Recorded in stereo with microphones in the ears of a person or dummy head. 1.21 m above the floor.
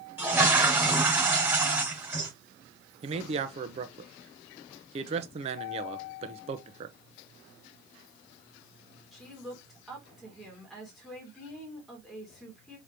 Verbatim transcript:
He made the offer abruptly. He addressed the man in yellow, but he spoke to her. She looked up to him as to a being of a superior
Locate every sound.
0.2 s a toilet flushing: 25° right (ahead or behind), 5 m
3.0 s a man speaking: 35° right (ahead or behind), 0.7 m
9.1 s a woman speaking: 5° right (ahead or behind), 3 m